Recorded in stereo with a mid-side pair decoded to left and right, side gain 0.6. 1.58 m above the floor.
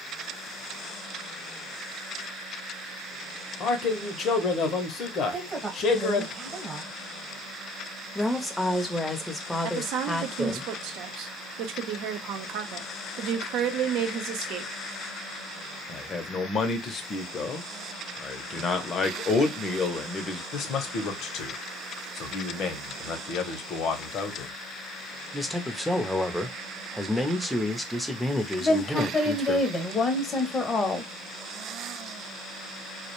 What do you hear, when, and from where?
3.6 s a man speaking: 50° left, 0.7 m
5.2 s a woman speaking: 30° right, 1.1 m
8.2 s a woman speaking: 5° left, 0.6 m
9.6 s a woman speaking: 65° right, 0.6 m
15.9 s a man speaking: 40° left, 0.6 m
20.5 s a man speaking: 55° left, 0.7 m
25.3 s a man speaking: 5° left, 0.6 m
28.6 s a woman speaking: 30° left, 0.7 m